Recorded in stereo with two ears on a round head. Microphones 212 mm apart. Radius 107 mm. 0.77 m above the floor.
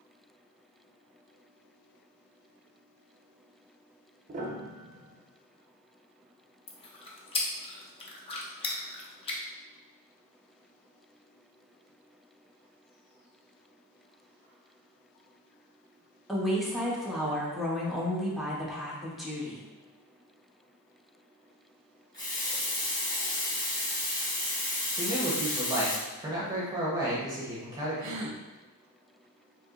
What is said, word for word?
A wayside flower growing only by the path of duty. We know what people like. We're not very far away, because if you can count it.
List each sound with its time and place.
4.3 s a piano: 30° right (ahead or behind), 0.5 m
6.7 s chewing: 25° left (ahead or behind), 0.6 m
16.3 s a woman speaking: centre (ahead or behind), 0.6 m
22.1 s a running tap: 20° left (ahead or behind), 1.5 m
25.0 s a man speaking: 15° right (ahead or behind), 0.8 m
28.0 s a gasp: 80° right, 0.5 m